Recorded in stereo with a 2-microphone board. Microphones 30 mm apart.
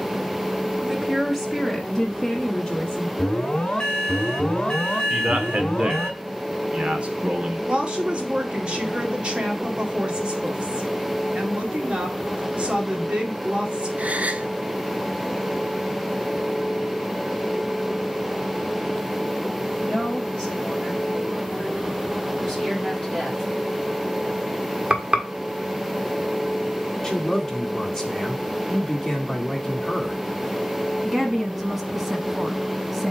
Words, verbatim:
The pure spirit did Fanny rejoice in. See that head there? He asked, rolling. While she was working, she heard the tramp of a horse's hoofs, and looking up, saw the big bluffs. No, said Warner. I'm scared enough to death. She loved you once, ma'am. You began by liking her. Gabions must be sent for.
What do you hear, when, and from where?
0.8 s a woman speaking: 15° right (ahead or behind), 1.1 m; by 3.1 s 25° left (ahead or behind), 2.5 m
3.2 s an alarm: 30° left (ahead or behind), 1.9 m
5.1 s a man speaking: 35° right (ahead or behind), 1.5 m
7.7 s a woman speaking: 30° right (ahead or behind), 2 m
14.0 s a gasp: 50° right (ahead or behind), 0.7 m
19.9 s a woman speaking: 25° left (ahead or behind), 6.5 m
24.9 s frying: 30° right (ahead or behind), 1.3 m
27.0 s a man speaking: 20° left (ahead or behind), 1.5 m
31.0 s a woman speaking: 5° right (ahead or behind), 1.2 m